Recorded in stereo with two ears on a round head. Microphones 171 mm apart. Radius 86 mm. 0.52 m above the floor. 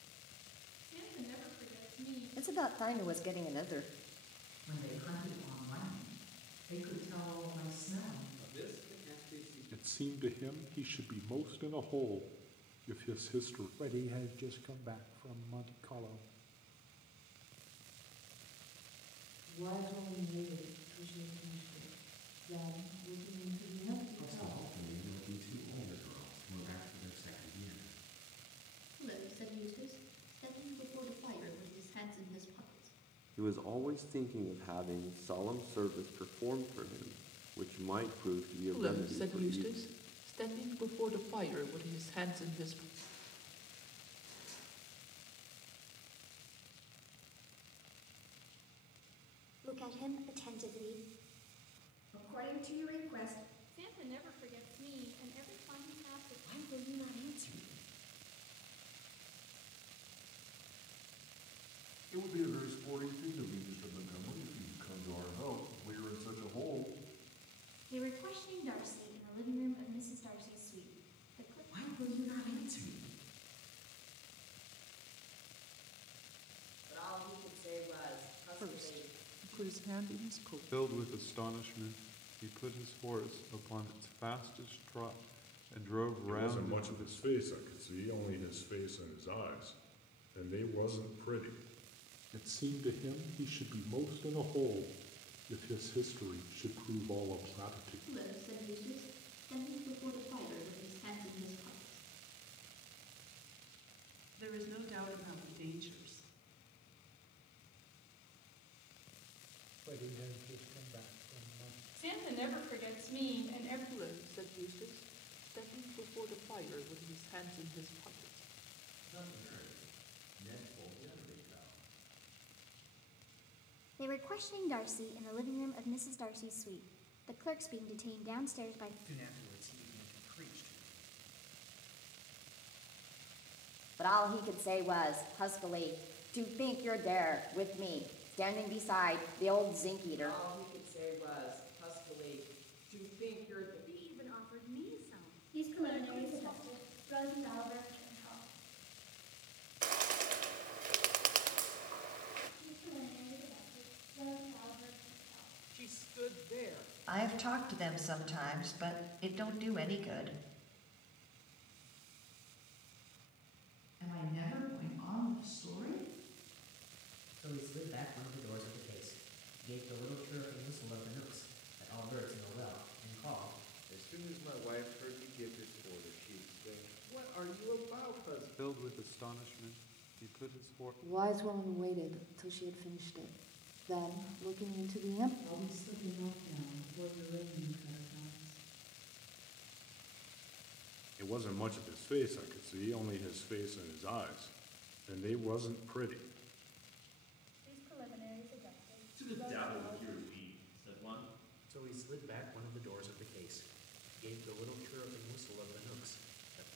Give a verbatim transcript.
Santa never forgets me. It's about time he was getting another. When they hunted on land, they could tell all by smelling. It seemed to him he should be most in a hole if his history. Freddie had just come back from Monte Carlo. He was always thinking of having solemn service performed for him, which might prove to be a Hello, remedy said for Eustace, evil. Standing before the fire with his hands in his pockets. Look at him attentively. According to your request, Santa never forgets me, and every time he passes, why will you not answer me? It would be a very sporting thing to meet Mister Montgomery if you'd come to our house. We were in such a hole. They were questioning Darcy in the living room of Missus Darcy's suite. The why will you not answer me? But all he could say was, first, he put his hand in his coat. Filled with astonishment, he put his horse upon its fastest trot and drove it round. There wasn't much of his face I could see, only his face and his eyes. And they wasn't pretty. It seemed to him he should be most in a hole if his history should prove all a platitude. Hello, said Eustace, standing before the fire with his hands in his pockets. There is no doubt about the dangers. Freddie had just come back from Monte. Santa never forgets me, and every... Hello, said Eustace, standing before the fire with his hands in his pockets. They were questioning Darcy in the living room of Missus Darcy's suite, the clerks being detained downstairs by... Soon afterwards he began to preach to them. But all he could say was, huskily, to think you're there with me, standing beside the old zinc eater. All he could say was, huskily, to think you're there. He even offered me some. These preliminaries attested, Rose and Oliver returned home. She stood there. I have talked to them sometimes, but it don't do any good. Am I never going on with the story? So he slid back one of the doors of the case, gave the little chirruping whistle of the nooks that all birds know well, and called. As soon as my wife heard me give this order, she exclaimed, "What are you about, husband?" Filled with astonishment, he put his horse... The wise woman waited till she had finished it. Then, looking into the empty... I'll be slipping off now before the rain comes. It wasn't much of his face I could see, only his face and his eyes. And they wasn't pretty. These preliminaries adjusted. To the devil with your feet, said one. So he slid back one of the doors of the case, gave the little chirruping whistle of the nooks.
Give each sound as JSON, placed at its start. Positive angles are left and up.
{"t": 0.8, "sound": "a woman speaking", "side_deg": 70, "distance_m": 5.0}
{"t": 2.4, "sound": "a woman speaking", "side_deg": 20, "distance_m": 0.7}
{"t": 4.7, "sound": "a woman speaking", "side_deg": 80, "distance_m": 7.0}
{"t": 8.4, "sound": "a man speaking", "side_deg": 35, "distance_m": 7.0}
{"t": 9.7, "sound": "a man speaking", "side_deg": -10, "distance_m": 0.8}
{"t": 13.8, "sound": "a man speaking", "side_deg": -25, "distance_m": 0.8}
{"t": 19.5, "sound": "a woman speaking", "side_deg": 70, "distance_m": 6.0}
{"t": 24.2, "sound": "a man speaking", "side_deg": 75, "distance_m": 3.5}
{"t": 29.0, "sound": "a woman speaking", "side_deg": 60, "distance_m": 3.0}
{"t": 33.4, "sound": "a man speaking", "side_deg": -15, "distance_m": 0.8}
{"t": 38.7, "sound": "a woman speaking", "side_deg": 0, "distance_m": 1.8}
{"t": 43.0, "sound": "a cupboard door", "side_deg": 60, "distance_m": 8.5}
{"t": 49.6, "sound": "a woman speaking", "side_deg": -5, "distance_m": 1.7}
{"t": 52.1, "sound": "a woman speaking", "side_deg": 80, "distance_m": 6.0}
{"t": 53.7, "sound": "a woman speaking", "side_deg": -30, "distance_m": 2.0}
{"t": 56.5, "sound": "a woman speaking", "side_deg": 35, "distance_m": 1.8}
{"t": 62.1, "sound": "a man speaking", "side_deg": 25, "distance_m": 3.0}
{"t": 67.9, "sound": "a woman speaking", "side_deg": 35, "distance_m": 3.5}
{"t": 71.7, "sound": "a woman speaking", "side_deg": 55, "distance_m": 5.0}
{"t": 76.9, "sound": "a woman speaking", "side_deg": 75, "distance_m": 6.5}
{"t": 78.6, "sound": "a woman speaking", "side_deg": -20, "distance_m": 0.7}
{"t": 80.7, "sound": "a man speaking", "side_deg": 10, "distance_m": 1.0}
{"t": 86.3, "sound": "a man speaking", "side_deg": 50, "distance_m": 1.6}
{"t": 92.3, "sound": "a man speaking", "side_deg": -20, "distance_m": 1.1}
{"t": 98.1, "sound": "a woman speaking", "side_deg": 30, "distance_m": 4.5}
{"t": 104.4, "sound": "a woman speaking", "side_deg": -55, "distance_m": 3.0}
{"t": 109.9, "sound": "a man speaking", "side_deg": 0, "distance_m": 1.9}
{"t": 112.0, "sound": "a woman speaking", "side_deg": 35, "distance_m": 3.5}
{"t": 113.9, "sound": "a woman speaking", "side_deg": 15, "distance_m": 1.2}
{"t": 119.0, "sound": "a man speaking", "side_deg": 40, "distance_m": 8.0}
{"t": 124.0, "sound": "a woman speaking", "side_deg": 15, "distance_m": 0.7}
{"t": 129.1, "sound": "a man speaking", "side_deg": 55, "distance_m": 2.5}
{"t": 134.0, "sound": "a woman speaking", "side_deg": 10, "distance_m": 0.8}
{"t": 140.2, "sound": "a woman speaking", "side_deg": 65, "distance_m": 6.0}
{"t": 143.9, "sound": "a woman speaking", "side_deg": 55, "distance_m": 1.6}
{"t": 145.5, "sound": "a woman speaking", "side_deg": 80, "distance_m": 7.5}
{"t": 149.8, "sound": "a bird", "side_deg": -45, "distance_m": 0.6}
{"t": 152.6, "sound": "a woman speaking", "side_deg": 30, "distance_m": 9.5}
{"t": 155.7, "sound": "a woman speaking", "side_deg": 45, "distance_m": 1.4}
{"t": 157.1, "sound": "a woman speaking", "side_deg": -5, "distance_m": 3.0}
{"t": 164.0, "sound": "a woman speaking", "side_deg": 40, "distance_m": 4.5}
{"t": 167.4, "sound": "a man speaking", "side_deg": 50, "distance_m": 2.5}
{"t": 173.9, "sound": "a man speaking", "side_deg": 50, "distance_m": 1.9}
{"t": 178.6, "sound": "a man speaking", "side_deg": 10, "distance_m": 0.9}
{"t": 181.0, "sound": "a woman speaking", "side_deg": -20, "distance_m": 1.0}
{"t": 185.4, "sound": "a woman speaking", "side_deg": 75, "distance_m": 8.0}
{"t": 191.2, "sound": "a man speaking", "side_deg": 5, "distance_m": 1.0}
{"t": 197.7, "sound": "a woman speaking", "side_deg": -5, "distance_m": 2.5}
{"t": 199.2, "sound": "a man speaking", "side_deg": 65, "distance_m": 8.5}
{"t": 201.7, "sound": "a man speaking", "side_deg": -45, "distance_m": 2.0}